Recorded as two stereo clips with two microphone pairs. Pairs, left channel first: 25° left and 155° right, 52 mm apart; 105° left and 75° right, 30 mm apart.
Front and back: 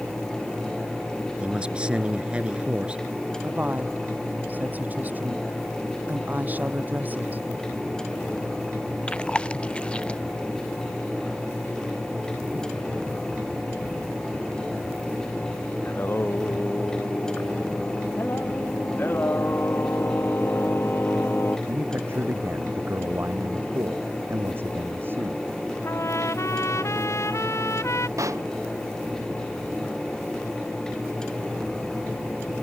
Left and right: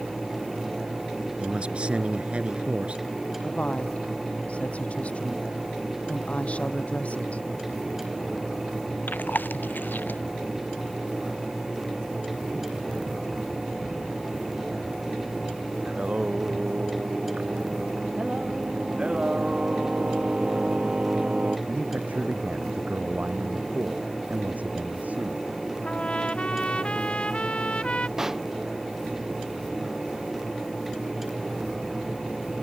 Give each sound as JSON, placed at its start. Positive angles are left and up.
{"t": 1.4, "sound": "a man speaking", "azimuth_deg": -100}
{"t": 3.4, "sound": "a woman speaking", "azimuth_deg": 150}
{"t": 9.1, "sound": "chewing", "azimuth_deg": 95}
{"t": 15.8, "sound": "singing", "azimuth_deg": -20}
{"t": 21.7, "sound": "a man speaking", "azimuth_deg": -110}
{"t": 25.8, "sound": "a trumpet", "azimuth_deg": 50}
{"t": 28.2, "sound": "a pop", "azimuth_deg": -150}